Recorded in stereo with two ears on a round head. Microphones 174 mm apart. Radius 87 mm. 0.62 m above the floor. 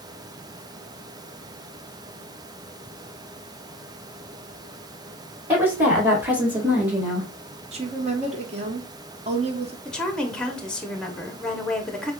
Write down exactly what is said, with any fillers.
It was there, that presence of mind, you know. She remembered again, only with... The charming countess, you remember, ran away with a cut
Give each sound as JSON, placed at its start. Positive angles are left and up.
{"t": 5.5, "sound": "a woman speaking", "side_deg": -10, "distance_m": 2.0}
{"t": 7.7, "sound": "a woman speaking", "side_deg": -35, "distance_m": 0.9}
{"t": 9.8, "sound": "a woman speaking", "side_deg": 5, "distance_m": 0.9}